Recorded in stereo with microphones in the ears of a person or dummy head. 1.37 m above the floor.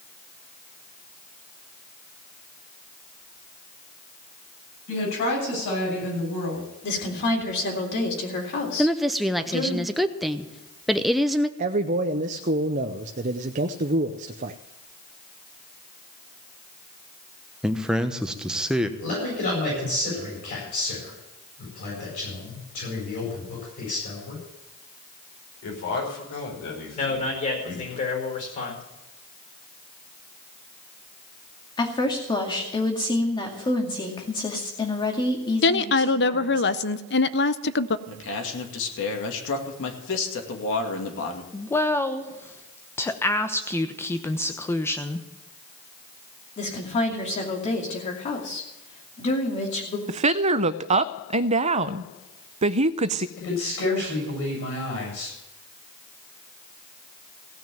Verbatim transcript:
She had tried society and the world. This confined her several days to her house. Some of this relaxation is a good thing, but it is a... Every boy in this school knows that it is against the rules to fight. Saint Francis de Sales. Let me get on my considering cap, sir, replied that gentleman, turning the open book face downward. If I've forgotten anything... No, not yet. I think Vera will respond. At first blush, it would seem that fluency consists in a ready, easy... Jenny idled over her lessons, and at last took a book. In a passion of despair, I struck with my fists at the water in the bottom. Well, to ask you to keep in seclusion. This confined her several days to her house, during which... The fiddler looked up and down, but he could see... I could scarcely believe my eyes.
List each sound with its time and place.
4.9 s a woman speaking: 70° left (ahead or behind), 9.5 m
6.8 s a woman speaking: 65° left (ahead or behind), 3.5 m
8.8 s a woman speaking: 5° right (ahead or behind), 0.7 m
11.6 s a man speaking: 45° right (ahead or behind), 0.6 m
17.6 s a man speaking: 10° right (ahead or behind), 1.1 m
19.0 s a man speaking: 55° left (ahead or behind), 8.5 m
25.6 s a man speaking: 65° left (ahead or behind), 5 m
26.9 s a man speaking: 35° left (ahead or behind), 5 m
31.8 s a woman speaking: 20° left (ahead or behind), 2 m
35.6 s a woman speaking: 60° left (ahead or behind), 0.5 m
38.1 s a man speaking: 70° left (ahead or behind), 2.5 m
41.5 s a woman speaking: 10° left (ahead or behind), 1.0 m
46.6 s a woman speaking: 30° left (ahead or behind), 2.5 m
50.1 s a woman speaking: 45° right (ahead or behind), 0.6 m
53.4 s a man speaking: 85° left, 7 m